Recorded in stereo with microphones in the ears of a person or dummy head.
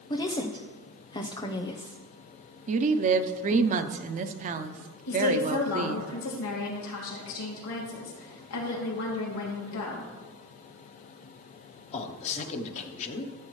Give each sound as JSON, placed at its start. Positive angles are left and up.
{"t": 0.1, "sound": "a woman speaking", "side_deg": 25, "distance_m": 0.8}
{"t": 2.7, "sound": "a woman speaking", "side_deg": -45, "distance_m": 0.7}
{"t": 5.1, "sound": "a woman speaking", "side_deg": 85, "distance_m": 2.5}
{"t": 11.9, "sound": "a man speaking", "side_deg": 35, "distance_m": 0.9}